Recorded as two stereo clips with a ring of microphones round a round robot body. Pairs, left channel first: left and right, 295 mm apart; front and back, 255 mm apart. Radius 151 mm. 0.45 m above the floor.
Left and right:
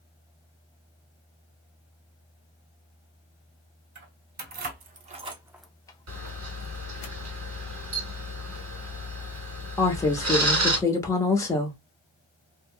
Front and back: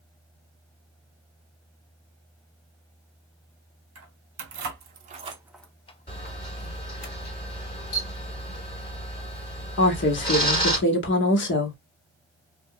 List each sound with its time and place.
4.0 s keys jangling: 145° right, 1.2 m; by 7.1 s 35° left, 1.1 m
6.1 s a camera shutter: 65° right, 2 m
9.8 s a woman speaking: 15° left, 1.0 m